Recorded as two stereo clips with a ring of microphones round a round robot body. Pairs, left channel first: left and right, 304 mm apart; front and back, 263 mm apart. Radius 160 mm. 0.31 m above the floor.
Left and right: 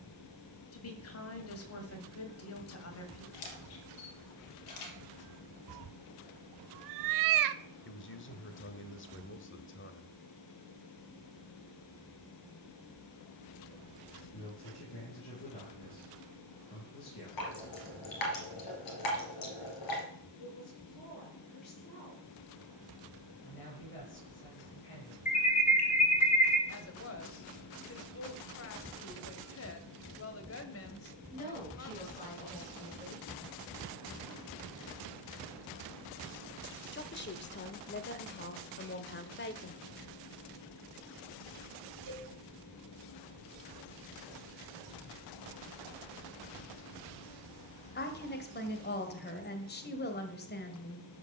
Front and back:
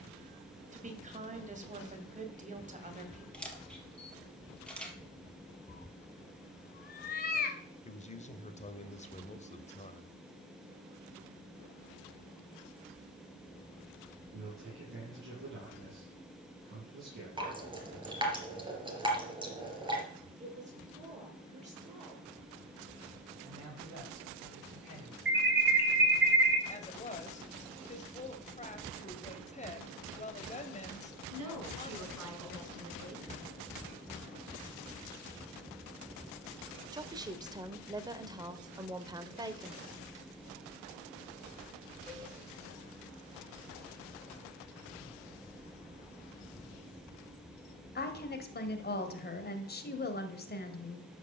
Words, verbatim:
To be kind is worth a good deal to other people. He was using her tongue in this way most of the time. We'll take advantage of the darkness. Come to the scarecrow. It was Flora herself. And now he has under companion. As it was, his old crack through the big pit, while the gunmen's no, he replied almost. Chop a sheep's tongue, liver and heart, and one pound of bacon. I can explain it all to her, and she will understand me.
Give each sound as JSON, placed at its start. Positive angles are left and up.
{"t": 0.7, "sound": "a woman speaking", "azimuth_deg": 120, "distance_m": 2.5}
{"t": 3.3, "sound": "a camera shutter", "azimuth_deg": 85, "distance_m": 3.0}
{"t": 5.7, "sound": "a cat meowing", "azimuth_deg": -65, "distance_m": 0.6}
{"t": 7.8, "sound": "a man speaking", "azimuth_deg": 55, "distance_m": 1.3}
{"t": 14.3, "sound": "a man speaking", "azimuth_deg": 135, "distance_m": 6.5}
{"t": 17.4, "sound": "dripping", "azimuth_deg": 105, "distance_m": 3.0}
{"t": 20.4, "sound": "a woman speaking", "azimuth_deg": 115, "distance_m": 7.5}
{"t": 23.4, "sound": "a man speaking", "azimuth_deg": 140, "distance_m": 8.0}
{"t": 25.2, "sound": "an alarm", "azimuth_deg": 145, "distance_m": 3.0}
{"t": 26.7, "sound": "a woman speaking", "azimuth_deg": 60, "distance_m": 1.8}
{"t": 31.3, "sound": "a woman speaking", "azimuth_deg": 155, "distance_m": 4.5}
{"t": 36.9, "sound": "a woman speaking", "azimuth_deg": 115, "distance_m": 1.0}
{"t": 42.1, "sound": "a cowbell", "azimuth_deg": -60, "distance_m": 3.5}
{"t": 48.0, "sound": "a woman speaking", "azimuth_deg": 40, "distance_m": 1.7}